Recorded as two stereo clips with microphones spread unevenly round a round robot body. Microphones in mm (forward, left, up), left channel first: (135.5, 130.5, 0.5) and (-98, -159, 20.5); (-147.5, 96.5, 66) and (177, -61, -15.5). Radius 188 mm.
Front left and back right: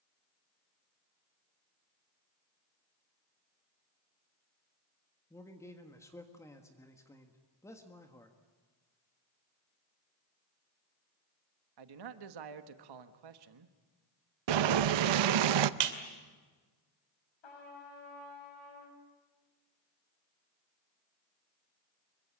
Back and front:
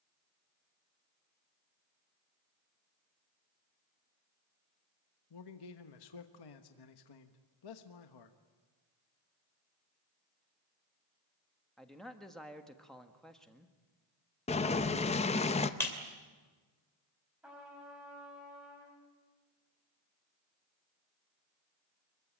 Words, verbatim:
Morgan gave him a swift glance and then exclaimed, "Bless my heart!" "I do not desire to call in question."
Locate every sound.
5.3 s a man speaking: 130° left, 1.4 m
11.8 s a man speaking: 115° right, 1.5 m
14.5 s boiling: 130° right, 0.8 m
15.8 s a clap: 125° right, 2.5 m
17.4 s a trumpet: 60° left, 6.5 m